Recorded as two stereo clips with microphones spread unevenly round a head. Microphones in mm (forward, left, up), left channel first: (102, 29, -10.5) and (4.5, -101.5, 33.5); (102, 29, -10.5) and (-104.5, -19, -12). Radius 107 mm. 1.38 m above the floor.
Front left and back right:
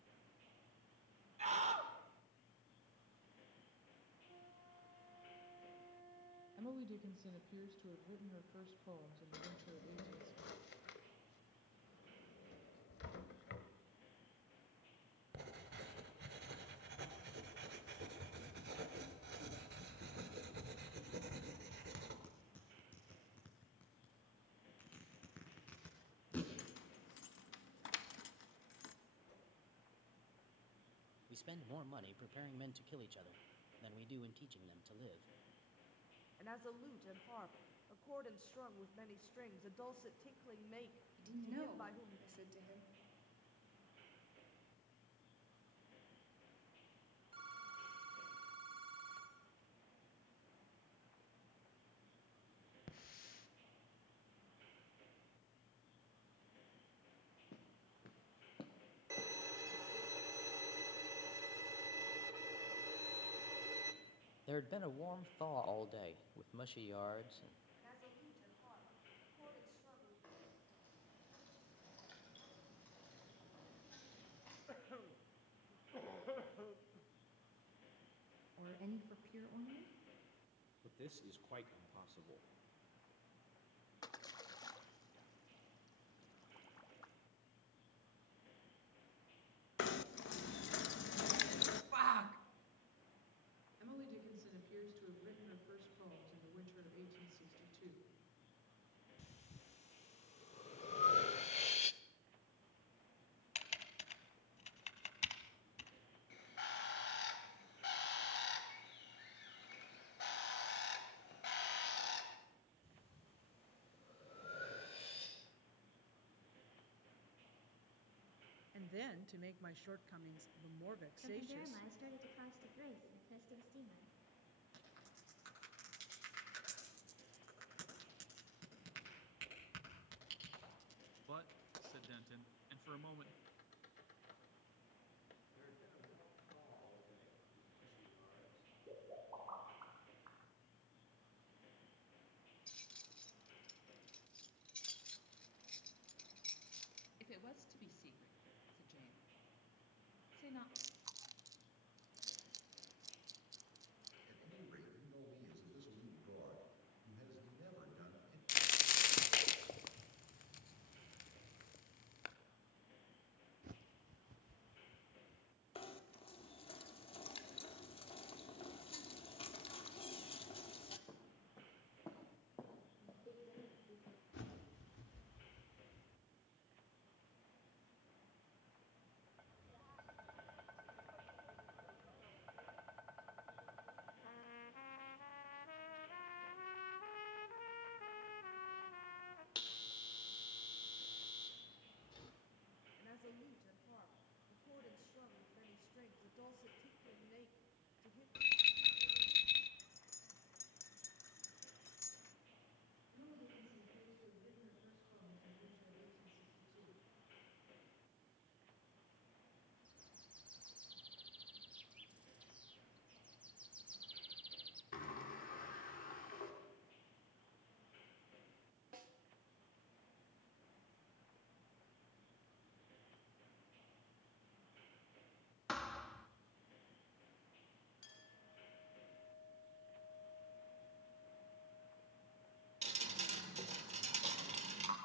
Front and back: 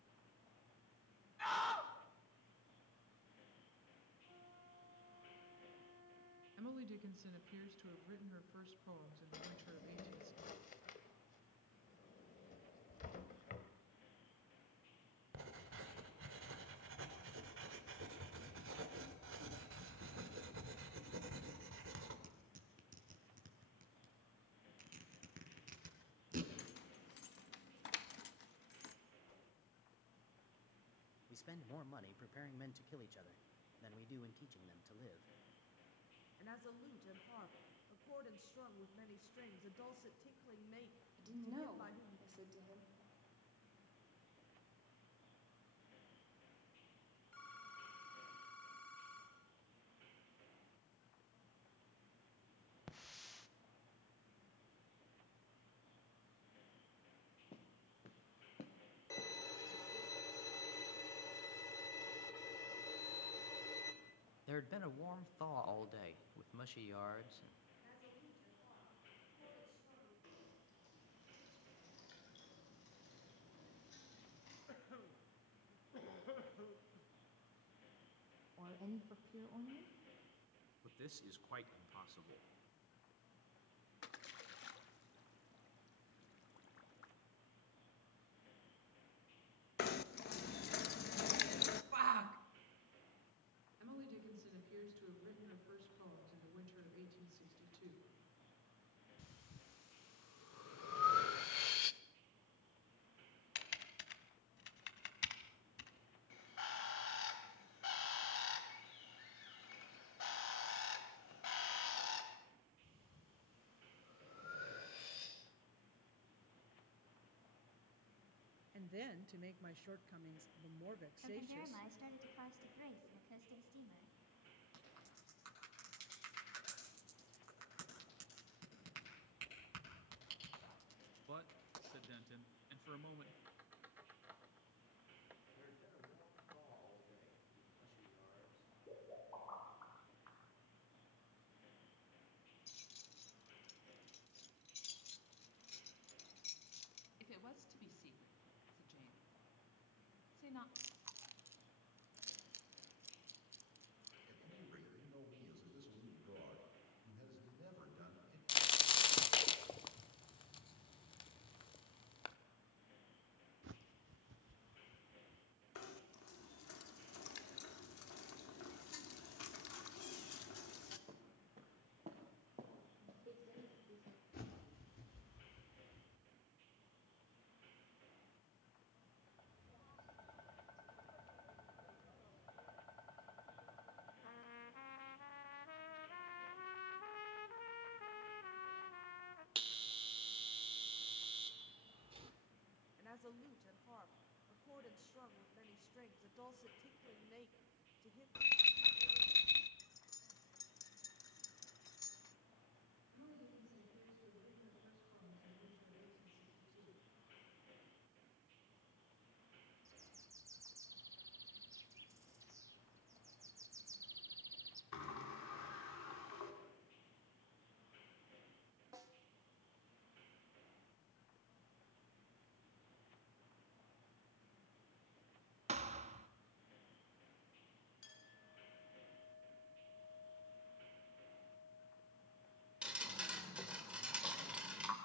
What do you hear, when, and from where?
1.4 s a scream: 75° right, 2 m
4.2 s a flute: 95° right, 8 m
6.6 s a woman speaking: 165° left, 1.6 m
9.3 s a drawer: 55° left, 1.6 m
15.3 s writing: 135° right, 2.5 m
22.2 s tearing paper: 140° left, 3 m
26.6 s keys jangling: 50° left, 1.4 m
29.3 s a whoosh: 35° left, 2.5 m
31.3 s a man speaking: 65° right, 0.8 m
36.4 s a woman speaking: 30° right, 1.4 m
41.2 s a woman speaking: 95° right, 3 m
47.3 s a phone ringing: 70° right, 3 m
52.9 s a hiss: 105° left, 0.9 m
57.5 s footsteps: 65° left, 1.9 m; by 60.1 s 55° right, 2.5 m
59.1 s a violin: 60° right, 2 m
64.5 s a man speaking: straight ahead, 1.0 m
67.8 s a woman speaking: 35° right, 10 m
70.2 s knocking: 25° right, 9 m
74.7 s a cough: 25° right, 1.8 m
78.6 s a woman speaking: 95° right, 1.9 m
80.8 s a man speaking: 170° left, 1.2 m
84.0 s a splash: 20° right, 1.3 m
89.8 s knocking: 50° left, 1.0 m
91.9 s a shout: 120° right, 1.2 m
93.8 s a woman speaking: 140° right, 4.5 m
99.2 s breathing: 15° left, 0.8 m
103.5 s typing on a keyboard: straight ahead, 1.8 m
106.3 s a bird: 35° left, 3 m
112.8 s breathing: straight ahead, 7.5 m
118.7 s a woman speaking: 115° right, 0.7 m
121.2 s a woman speaking: 170° right, 3 m
124.7 s a crack: 150° right, 8.5 m
131.3 s a man speaking: 130° right, 0.8 m
133.4 s a squeak: 115° left, 0.8 m
135.6 s a man speaking: 55° left, 5 m
138.9 s a pop: 65° right, 7.5 m
142.7 s keys jangling: 40° right, 0.9 m
147.2 s a woman speaking: 25° left, 2.5 m
150.8 s chewing: 90° right, 0.7 m
154.3 s a man speaking: 120° right, 8 m
158.5 s a crack: 80° left, 0.9 m
163.6 s a bird: straight behind, 0.6 m
165.8 s knocking: 5° right, 2.5 m
171.1 s footsteps: 130° left, 5 m; by 174.2 s 140° left, 3 m
174.3 s a bird: 60° left, 4 m
179.4 s tapping: 55° right, 1.9 m
184.2 s a trumpet: 20° left, 0.7 m
189.6 s a bell: 130° left, 2.0 m
193.0 s a woman speaking: 100° left, 2.5 m
198.3 s a rattle: 85° left, 1.0 m
199.8 s cutlery clinking: 35° right, 0.6 m
203.1 s a woman speaking: 140° right, 6.5 m
209.8 s a bird: 110° right, 0.8 m
214.9 s a sliding door: 20° left, 4.5 m
218.9 s a snare drum: 90° right, 2 m
225.7 s a thud: 165° left, 0.8 m
228.0 s a clink: 50° left, 6.5 m
232.8 s dripping: 80° right, 3.5 m